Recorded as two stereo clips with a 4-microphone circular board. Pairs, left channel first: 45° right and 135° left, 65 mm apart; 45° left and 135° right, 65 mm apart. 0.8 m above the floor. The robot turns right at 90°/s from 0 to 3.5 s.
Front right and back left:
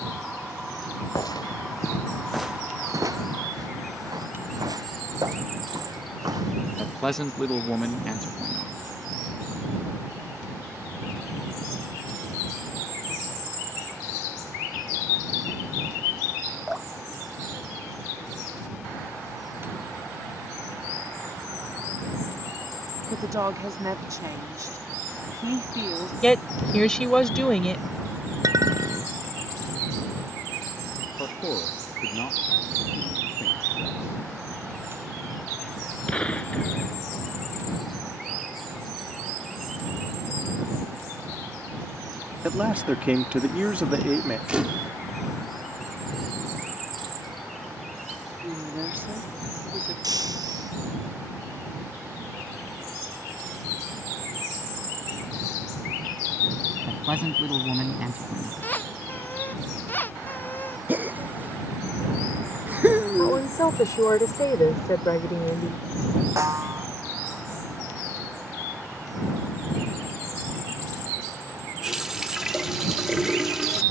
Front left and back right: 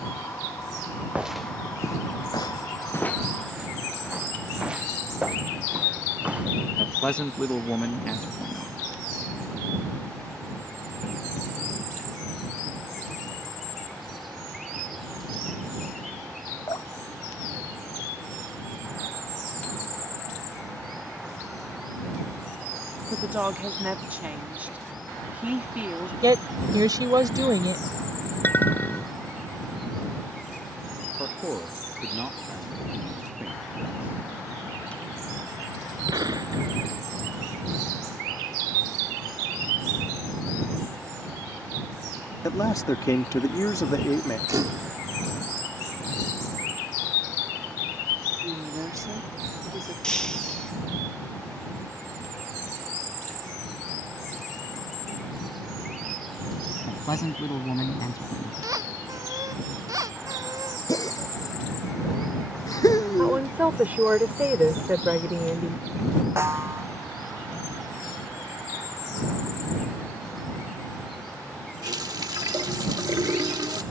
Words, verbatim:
A pleasant little woman answered my knock. But the dog has never changed. He feels... Yet, here she was doing it. But Horace could not help feeling faint for a moment. At last there came to the ears of the ape man. Universal? What is it? A pleasant little woman answered my knock. How unselfish you are to say this, said Raggedy Andy.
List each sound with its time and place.
1.1 s footsteps: 65° right; by 6.7 s 150° left
6.8 s a man speaking: 20° left
16.7 s dripping: 50° left
23.1 s a woman speaking: 160° left
26.2 s a woman speaking: 125° right
28.4 s a clink: 105° left
31.2 s a man speaking: 75° right
36.1 s a gunshot: 120° right
42.4 s a man speaking: 70° left
44.5 s a camera shutter: 155° right
48.4 s a woman speaking: 170° right
50.0 s breaking glass: 125° left
56.9 s a man speaking: 65° left
58.6 s a squeak: 105° right
60.9 s a gasp: 70° left
63.2 s a woman speaking: 70° right
66.4 s a snare drum: 175° left
71.8 s a running tap: 145° right